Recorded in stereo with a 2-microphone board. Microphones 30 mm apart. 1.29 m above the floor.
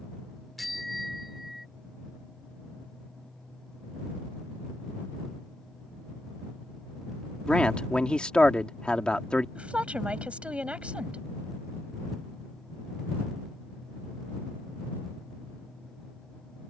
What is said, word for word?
Grant, when he started, had about thirty... Flatter my Castilian accent.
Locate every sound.
0.6 s a bicycle bell: 5° left (ahead or behind); by 1.7 s 5° right (ahead or behind)
7.5 s a man speaking: 35° left (ahead or behind)
9.6 s a woman speaking: 45° right (ahead or behind)